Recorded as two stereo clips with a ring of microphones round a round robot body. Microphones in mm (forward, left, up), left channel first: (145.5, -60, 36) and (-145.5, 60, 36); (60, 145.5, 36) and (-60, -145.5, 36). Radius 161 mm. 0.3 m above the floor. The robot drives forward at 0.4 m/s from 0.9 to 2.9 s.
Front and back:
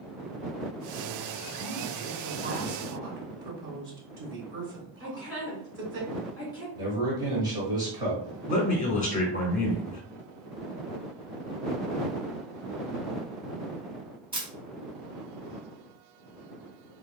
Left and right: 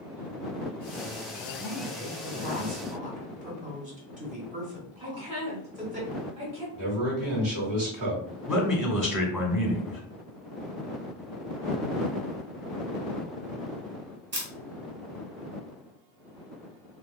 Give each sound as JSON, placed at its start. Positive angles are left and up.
{"t": 1.6, "sound": "a woman speaking", "azimuth_deg": -145, "distance_m": 0.9}
{"t": 5.0, "sound": "a woman speaking", "azimuth_deg": -80, "distance_m": 1.2}
{"t": 6.8, "sound": "a man speaking", "azimuth_deg": -125, "distance_m": 1.5}
{"t": 8.5, "sound": "a man speaking", "azimuth_deg": -40, "distance_m": 0.9}
{"t": 14.3, "sound": "a camera shutter", "azimuth_deg": -140, "distance_m": 1.1}